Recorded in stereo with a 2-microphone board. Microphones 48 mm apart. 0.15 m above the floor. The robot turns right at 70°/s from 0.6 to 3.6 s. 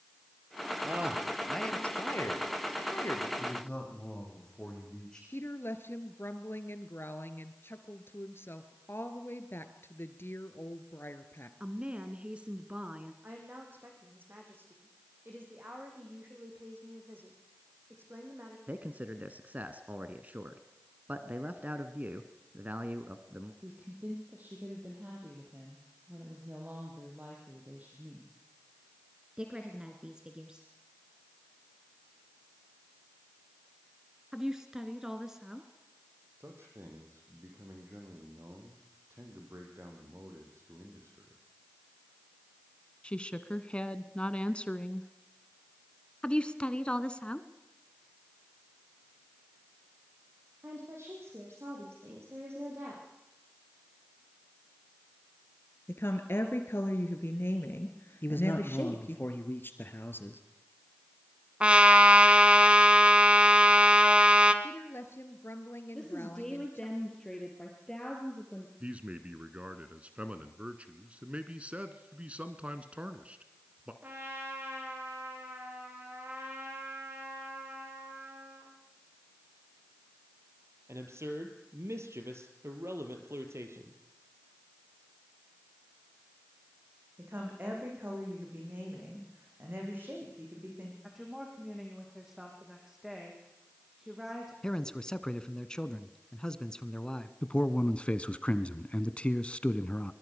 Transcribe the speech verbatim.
Ah, I am tired. Tired. It was not long before he reached. Peter left him grumbling and growling and chuckled to himself all the way back to the dear old briar patch. A man hastened by. I am now expecting His Majesty. It is the hour he usually pays me a visit. Explain the matter. They considered their success already assured, but they left out of view the value of the... He was convinced that she could have been happy with him when it was no longer likely they should meet. Dick recognized these figures. Have you studied all this out? Such things, becoming generally known, tend to break down the motives through industry. She shook her head, not answering. Have you studied all this out? I am sure Shakespeare saw these things, there is no doubt. They come every color you could be naming. He was not long before he reached the houses. Peter left him grumbling and growling. This is daily demonstrated by thousands of them. These may be regarded as feminine virtues. It may be said to be sometimes tarnished, but... An absurd, mischievous, irrelevant flirtation. They come every color you could be naming, and every shape you could be thinking. After more communing with herself the next day, she arrived. Parents were separated from their children, and husbands from their wives. The poor woman's face was crimson, and the tears stood in her eyes.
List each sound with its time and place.
0.8 s a man speaking: 40° right, 3.5 m; by 3.3 s 130° left, 3.5 m
3.4 s a man speaking: 30° left (ahead or behind), 9 m; by 5.2 s 15° left (ahead or behind), 9 m
5.3 s a woman speaking: 55° left (ahead or behind), 2 m
11.6 s a woman speaking: 25° right (ahead or behind), 1.7 m
13.2 s a woman speaking: 45° right (ahead or behind), 7.5 m
18.7 s a man speaking: 35° right (ahead or behind), 1.3 m
23.6 s a woman speaking: 35° right (ahead or behind), 5 m
29.4 s a woman speaking: 15° right (ahead or behind), 2 m
34.3 s a woman speaking: 10° right (ahead or behind), 2 m
36.4 s a man speaking: 60° right (ahead or behind), 6 m
43.0 s a woman speaking: 25° left (ahead or behind), 1.1 m
46.2 s a woman speaking: 25° left (ahead or behind), 1.3 m
50.6 s a woman speaking: 65° right (ahead or behind), 6.5 m
55.9 s a woman speaking: 55° left (ahead or behind), 2.5 m
58.2 s a man speaking: 45° left (ahead or behind), 2.5 m
61.6 s a trumpet: 25° right (ahead or behind), 1.4 m
64.6 s a woman speaking: 55° left (ahead or behind), 3 m
66.0 s a woman speaking: 10° left (ahead or behind), 3.5 m
68.8 s a man speaking: 25° right (ahead or behind), 1.7 m
74.0 s a trumpet: 45° right (ahead or behind), 7.5 m
80.9 s a man speaking: 70° right (ahead or behind), 4 m
87.2 s a woman speaking: 45° right (ahead or behind), 9.5 m
91.0 s a woman speaking: 10° right (ahead or behind), 9 m
94.6 s a man speaking: 15° left (ahead or behind), 1.2 m
97.4 s a man speaking: 25° left (ahead or behind), 1.1 m